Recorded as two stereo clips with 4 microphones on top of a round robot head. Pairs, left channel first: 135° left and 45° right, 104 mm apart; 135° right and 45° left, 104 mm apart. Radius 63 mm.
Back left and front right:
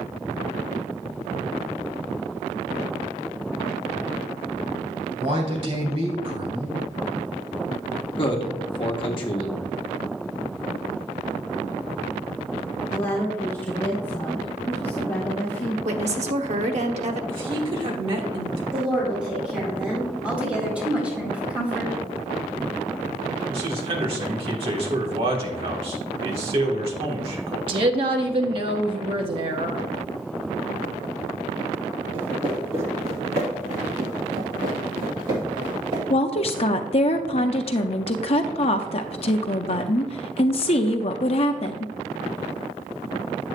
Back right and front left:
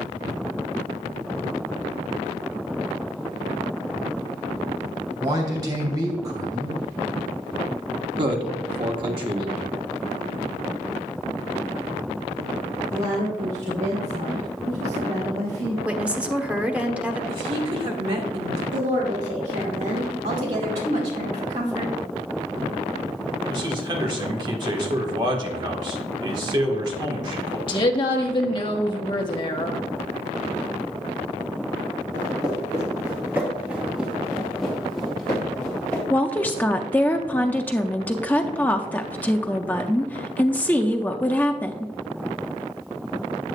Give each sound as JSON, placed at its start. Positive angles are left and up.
{"t": 5.2, "sound": "a man speaking", "azimuth_deg": -10, "distance_m": 2.5}
{"t": 8.2, "sound": "a man speaking", "azimuth_deg": 90, "distance_m": 1.2}
{"t": 12.9, "sound": "a woman speaking", "azimuth_deg": 65, "distance_m": 1.6}
{"t": 15.8, "sound": "a woman speaking", "azimuth_deg": -35, "distance_m": 1.1}
{"t": 17.3, "sound": "a woman speaking", "azimuth_deg": 0, "distance_m": 1.8}
{"t": 18.7, "sound": "a woman speaking", "azimuth_deg": 35, "distance_m": 2.5}
{"t": 20.2, "sound": "a woman speaking", "azimuth_deg": 35, "distance_m": 4.0}
{"t": 23.5, "sound": "a man speaking", "azimuth_deg": -5, "distance_m": 1.7}
{"t": 27.7, "sound": "a woman speaking", "azimuth_deg": -90, "distance_m": 1.1}
{"t": 32.1, "sound": "footsteps", "azimuth_deg": 0, "distance_m": 2.5}
{"t": 36.1, "sound": "a woman speaking", "azimuth_deg": 150, "distance_m": 0.5}